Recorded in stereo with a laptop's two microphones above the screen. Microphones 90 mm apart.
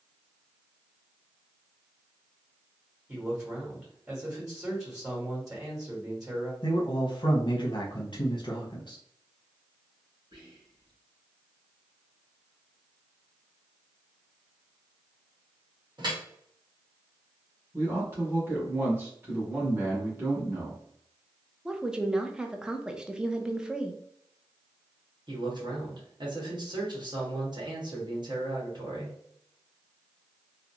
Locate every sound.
3.1 s a man speaking: 20° right (ahead or behind), 1.3 m
6.6 s a man speaking: 55° left (ahead or behind), 0.7 m
10.3 s whispering: 50° right (ahead or behind), 1.4 m
16.0 s dripping: 50° right (ahead or behind), 1.0 m
17.7 s a man speaking: 20° right (ahead or behind), 1.2 m
21.6 s a woman speaking: 5° right (ahead or behind), 0.5 m
25.3 s a man speaking: 50° right (ahead or behind), 1.2 m